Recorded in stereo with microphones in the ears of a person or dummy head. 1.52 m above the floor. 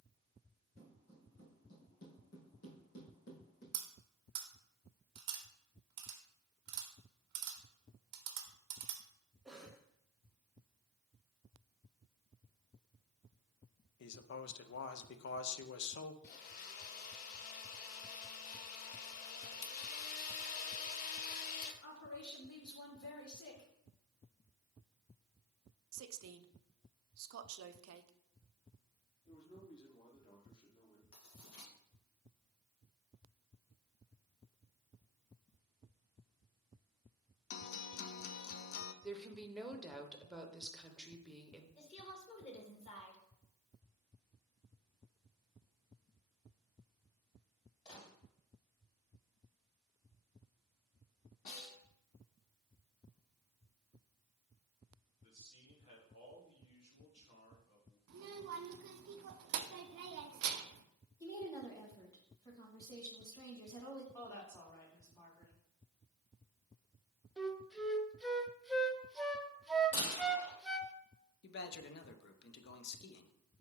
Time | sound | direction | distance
0.8 | footsteps | 35° left (ahead or behind) | 2.5 m
3.7 | cutlery clinking | 55° right (ahead or behind) | 1.3 m
9.4 | a cough | centre (ahead or behind) | 0.6 m
14.0 | a man speaking | 70° left (ahead or behind) | 0.6 m
16.2 | a blender | 50° left (ahead or behind) | 0.8 m
21.8 | a woman speaking | 70° left (ahead or behind) | 2 m
25.9 | a woman speaking | 85° right | 0.6 m
29.3 | a man speaking | 30° left (ahead or behind) | 0.9 m
31.1 | writing | 70° left (ahead or behind) | 1.5 m
37.5 | a guitar | 60° left (ahead or behind) | 0.6 m
39.0 | a woman speaking | 5° right (ahead or behind) | 0.8 m
41.8 | a woman speaking | 40° left (ahead or behind) | 1.8 m
47.9 | a gunshot | 25° left (ahead or behind) | 1.7 m
51.5 | a snare drum | 45° left (ahead or behind) | 1.7 m
55.2 | a man speaking | 40° left (ahead or behind) | 1.9 m
58.1 | a child speaking | 60° right (ahead or behind) | 0.7 m
61.2 | a woman speaking | 25° left (ahead or behind) | 1.6 m
64.1 | a woman speaking | 20° left (ahead or behind) | 2 m
67.4 | a flute | centre (ahead or behind) | 0.6 m
69.9 | a gunshot | 35° left (ahead or behind) | 1.7 m
71.4 | a man speaking | 60° left (ahead or behind) | 0.7 m